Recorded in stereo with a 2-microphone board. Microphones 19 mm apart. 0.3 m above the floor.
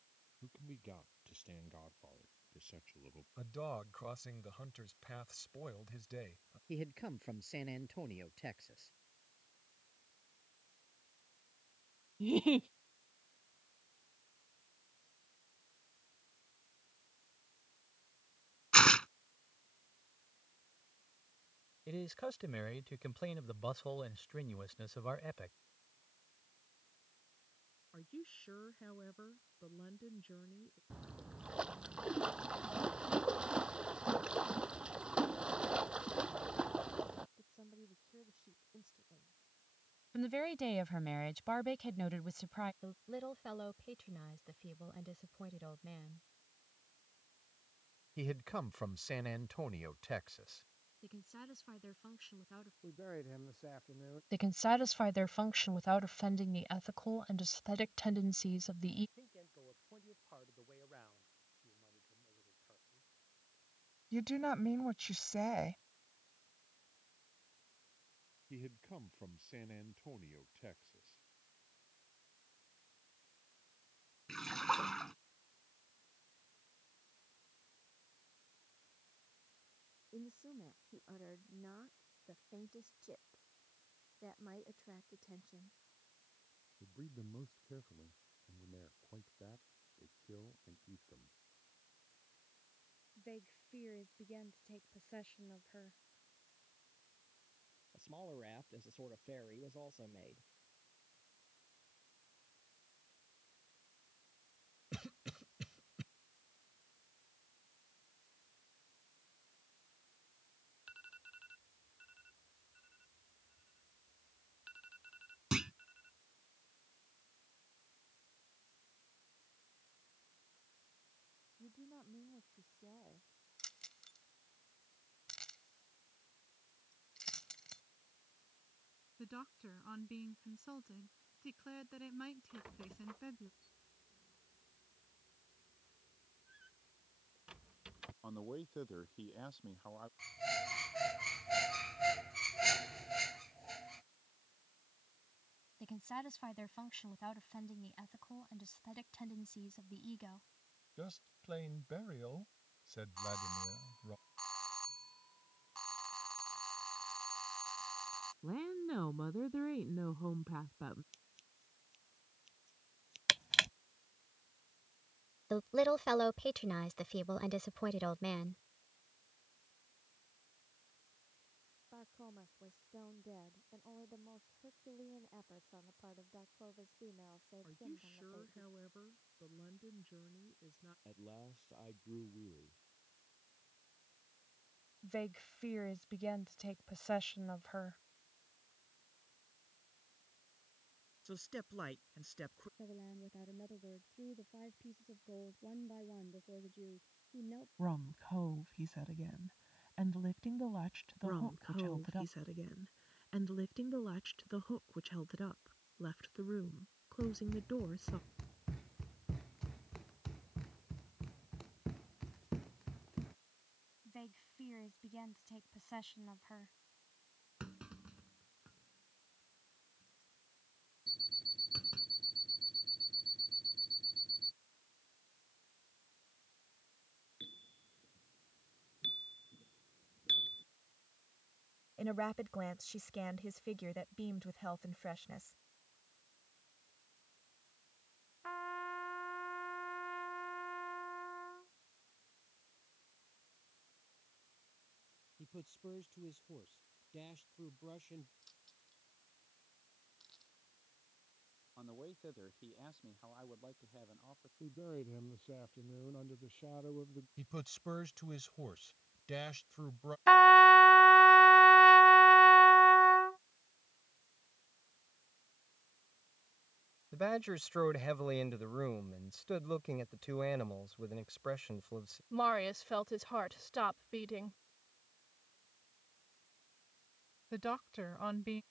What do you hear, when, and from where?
0.4 s a man speaking: 80° right; by 3.3 s 65° right (ahead or behind)
3.4 s a man speaking: 10° left (ahead or behind)
6.7 s a man speaking: 5° right (ahead or behind)
12.2 s a giggle: 60° right (ahead or behind)
18.7 s tearing paper: 70° left (ahead or behind)
21.9 s a man speaking: 15° left (ahead or behind)
27.9 s a woman speaking: 55° left (ahead or behind)
30.9 s a splash: 75° right (ahead or behind)
37.4 s a woman speaking: 60° right (ahead or behind)
40.1 s a woman speaking: 10° left (ahead or behind)
42.8 s a woman speaking: 5° right (ahead or behind)
48.2 s a man speaking: 15° right (ahead or behind)
51.0 s a woman speaking: 10° right (ahead or behind)
52.8 s a man speaking: 10° left (ahead or behind)
54.3 s a woman speaking: 30° left (ahead or behind)
59.2 s a man speaking: 40° right (ahead or behind)
64.1 s a woman speaking: 15° right (ahead or behind)
68.5 s a man speaking: 65° right (ahead or behind)
74.3 s a splash: 25° left (ahead or behind)
80.1 s a woman speaking: 70° right (ahead or behind)
86.8 s a man speaking: 25° left (ahead or behind)
93.2 s a woman speaking: 75° left (ahead or behind)
97.9 s a man speaking: 80° right
104.9 s a cough: 25° right (ahead or behind)
110.9 s an alarm: 80° right
115.5 s a clunk: 40° right (ahead or behind)
121.6 s a woman speaking: 5° left (ahead or behind)
123.6 s keys jangling: 45° left (ahead or behind)
129.2 s a woman speaking: 45° right (ahead or behind)
132.5 s a squeak: 50° right (ahead or behind)
138.2 s a man speaking: 25° right (ahead or behind)
140.2 s a squeak: 15° left (ahead or behind)
145.8 s a woman speaking: 55° left (ahead or behind)
151.0 s a man speaking: 30° right (ahead or behind)
153.2 s a doorbell: 30° left (ahead or behind)
158.4 s a woman speaking: 35° right (ahead or behind)
161.1 s scissors: 30° right (ahead or behind)
163.3 s crushing: 10° left (ahead or behind)
165.5 s a woman speaking: 20° left (ahead or behind)
171.9 s a woman speaking: 55° right (ahead or behind)
177.6 s a woman speaking: 25° right (ahead or behind)
181.1 s a man speaking: 15° right (ahead or behind)
185.0 s a woman speaking: 25° left (ahead or behind)
191.2 s a man speaking: 5° right (ahead or behind)
192.8 s a woman speaking: 5° right (ahead or behind)
197.8 s a woman speaking: 30° right (ahead or behind)
201.2 s a woman speaking: 5° right (ahead or behind)
207.2 s running footsteps: 25° left (ahead or behind); by 213.3 s 10° left (ahead or behind)
214.1 s a woman speaking: 5° right (ahead or behind)
217.6 s a clunk: 75° right (ahead or behind)
221.1 s an alarm clock: 10° right (ahead or behind)
227.4 s a bell: 55° left (ahead or behind)
232.0 s a woman speaking: 5° left (ahead or behind)
238.4 s a trumpet: 65° left (ahead or behind)
245.4 s a man speaking: 15° right (ahead or behind)
248.4 s keys jangling: 15° left (ahead or behind)
251.8 s a man speaking: 50° right (ahead or behind)
254.6 s a man speaking: 65° left (ahead or behind)
257.4 s a man speaking: 10° left (ahead or behind)
260.3 s a trumpet: 65° left (ahead or behind)
267.1 s a man speaking: 25° right (ahead or behind)
272.3 s a woman speaking: 5° right (ahead or behind)
277.5 s a woman speaking: 5° left (ahead or behind)